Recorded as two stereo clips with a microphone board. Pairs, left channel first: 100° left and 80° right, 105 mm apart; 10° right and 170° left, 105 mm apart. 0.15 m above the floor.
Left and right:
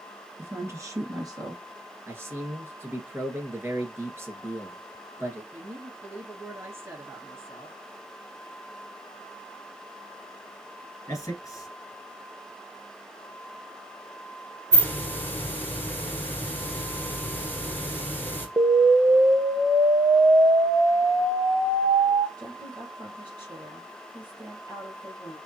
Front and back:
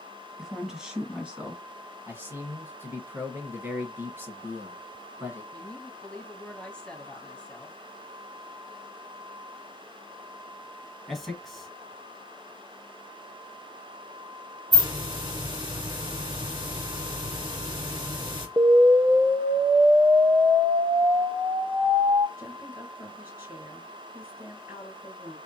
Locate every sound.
0.4 s a woman speaking: 100° right, 1.7 m; by 1.6 s 115° right, 2.5 m
2.1 s a man speaking: 130° right, 1.5 m
5.5 s a woman speaking: 70° right, 1.4 m
11.1 s a man speaking: 75° left, 1.4 m
14.7 s a hiss: 165° left, 1.6 m
18.6 s an explosion: 140° right, 1.0 m
22.4 s a woman speaking: 135° right, 2.5 m